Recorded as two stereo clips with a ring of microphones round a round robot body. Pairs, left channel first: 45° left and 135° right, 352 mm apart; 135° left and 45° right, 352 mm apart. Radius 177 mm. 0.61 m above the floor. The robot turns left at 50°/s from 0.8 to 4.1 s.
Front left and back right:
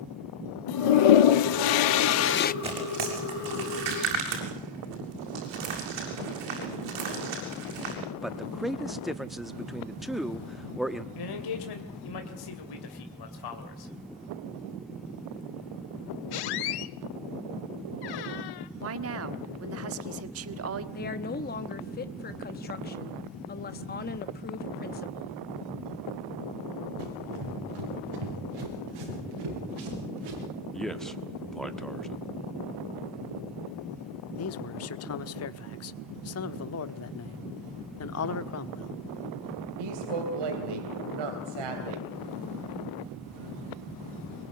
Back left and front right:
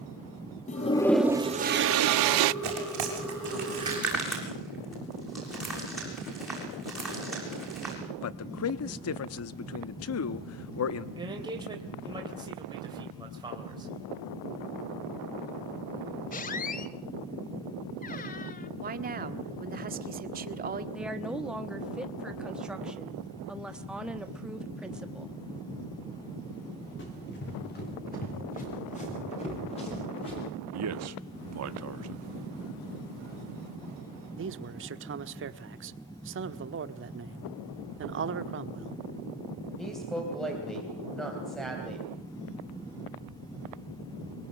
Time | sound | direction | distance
0.7 | a toilet flushing | 65° left | 0.6 m
2.6 | tearing paper | 60° right | 7 m
8.2 | a man speaking | 135° left | 0.7 m
11.2 | a man speaking | 30° left | 2.5 m
16.3 | a squeak | 70° left | 1.0 m
18.8 | a woman speaking | 100° right | 1.6 m
20.9 | a woman speaking | 40° left | 1.0 m
27.0 | running footsteps | 165° right | 6.5 m
30.7 | a man speaking | 45° right | 1.3 m
34.4 | a man speaking | 5° left | 1.2 m
39.8 | a woman speaking | 135° right | 3 m